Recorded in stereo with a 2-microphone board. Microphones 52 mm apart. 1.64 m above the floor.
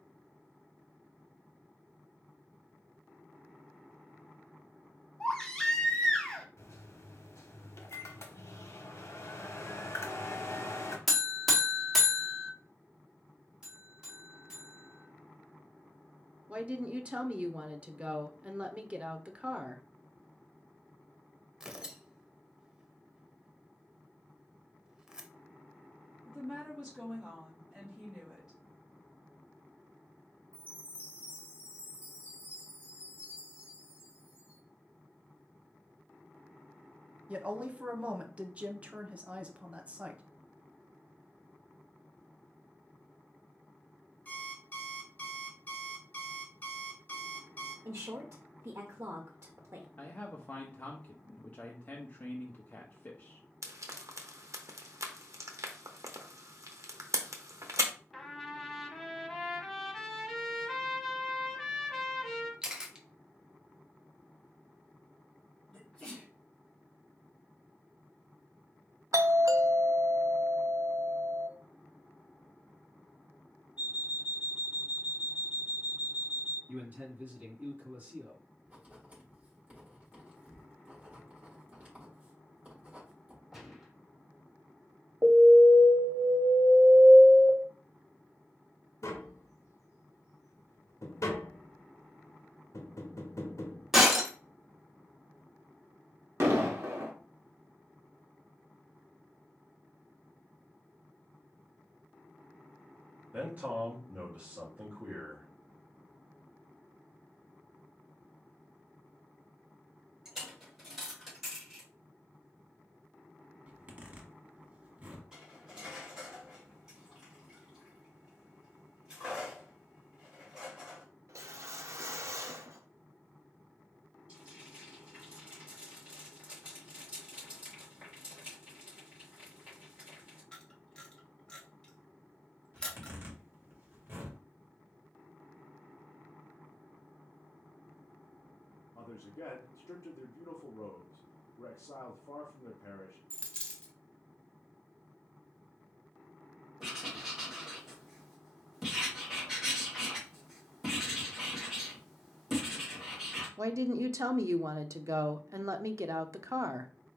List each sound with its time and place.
5.2 s a baby crying: 15° left (ahead or behind), 0.9 m
6.6 s a microwave: 65° left (ahead or behind), 1.0 m
11.1 s a buzzer: centre (ahead or behind), 1.2 m
13.6 s a buzzer: 15° right (ahead or behind), 1.7 m
16.5 s a woman speaking: 25° right (ahead or behind), 0.5 m
21.6 s tearing paper: 15° right (ahead or behind), 0.6 m
26.3 s a woman speaking: 15° right (ahead or behind), 2.5 m
30.5 s a chime: 30° right (ahead or behind), 2.5 m
37.3 s a woman speaking: 25° right (ahead or behind), 0.7 m
44.2 s an alarm clock: 35° left (ahead or behind), 1.1 m
47.9 s a woman speaking: 70° right (ahead or behind), 0.9 m
50.0 s a man speaking: 30° left (ahead or behind), 0.8 m
53.6 s frying: 80° right, 0.8 m
58.1 s a trumpet: 5° left (ahead or behind), 1.0 m
62.6 s a camera shutter: 15° right (ahead or behind), 0.8 m
65.7 s a sneeze: 5° left (ahead or behind), 2.5 m
69.1 s a doorbell: 80° right, 0.5 m
73.8 s an alarm clock: 20° right (ahead or behind), 1.2 m
76.7 s a man speaking: 30° right (ahead or behind), 3.5 m
78.7 s writing: 25° right (ahead or behind), 3 m
83.5 s a gunshot: 5° right (ahead or behind), 2 m
85.2 s an alarm: 65° right (ahead or behind), 1.1 m
89.0 s tapping: 85° left, 0.9 m
93.9 s breaking glass: 5° right (ahead or behind), 1.4 m
96.4 s an explosion: 60° right (ahead or behind), 1.2 m
103.3 s a man speaking: 35° right (ahead or behind), 1.7 m
110.2 s a dropped coin: 10° right (ahead or behind), 3 m
113.7 s a zipper: 30° right (ahead or behind), 1.3 m
115.3 s cutlery clinking: 15° right (ahead or behind), 2.5 m
121.3 s a whoosh: 65° right (ahead or behind), 0.5 m
124.3 s frying: 25° right (ahead or behind), 3 m
130.5 s a camera shutter: 15° left (ahead or behind), 1.3 m
132.7 s a zipper: 40° right (ahead or behind), 2 m
138.9 s a man speaking: 70° left (ahead or behind), 0.7 m
143.3 s a dropped coin: 25° left (ahead or behind), 1.1 m
146.8 s writing: 10° right (ahead or behind), 2 m
153.6 s a woman speaking: 75° right (ahead or behind), 0.5 m